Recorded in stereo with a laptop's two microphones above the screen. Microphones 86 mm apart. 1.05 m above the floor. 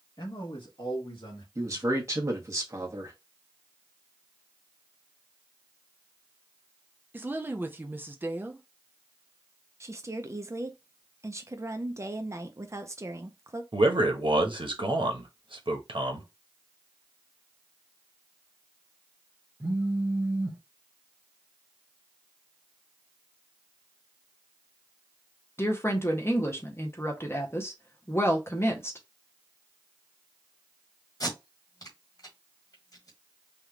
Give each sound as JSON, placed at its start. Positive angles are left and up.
{"t": 0.2, "sound": "a man speaking", "side_deg": 70, "distance_m": 0.9}
{"t": 1.6, "sound": "a man speaking", "side_deg": -35, "distance_m": 1.4}
{"t": 7.1, "sound": "a woman speaking", "side_deg": -25, "distance_m": 0.6}
{"t": 9.8, "sound": "a woman speaking", "side_deg": -35, "distance_m": 0.7}
{"t": 13.7, "sound": "a man speaking", "side_deg": -75, "distance_m": 1.0}
{"t": 19.6, "sound": "a phone buzzing", "side_deg": -15, "distance_m": 1.2}
{"t": 25.6, "sound": "a woman speaking", "side_deg": 30, "distance_m": 0.8}
{"t": 31.2, "sound": "tape being pulled", "side_deg": 45, "distance_m": 1.5}